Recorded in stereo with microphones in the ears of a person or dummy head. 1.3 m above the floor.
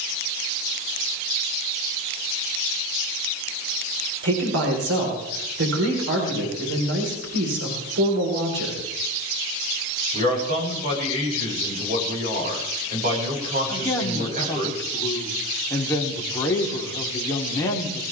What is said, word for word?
Taken by itself, the Greek argument is a nice piece of formal logic. We are thumbed by the ages into what we are, and by no conscious inward effort. And then the bravery of the young men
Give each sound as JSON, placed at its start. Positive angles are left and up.
{"t": 4.2, "sound": "a man speaking", "side_deg": -85, "distance_m": 4.5}
{"t": 10.1, "sound": "a man speaking", "side_deg": -50, "distance_m": 7.5}
{"t": 13.7, "sound": "a woman speaking", "side_deg": 10, "distance_m": 3.5}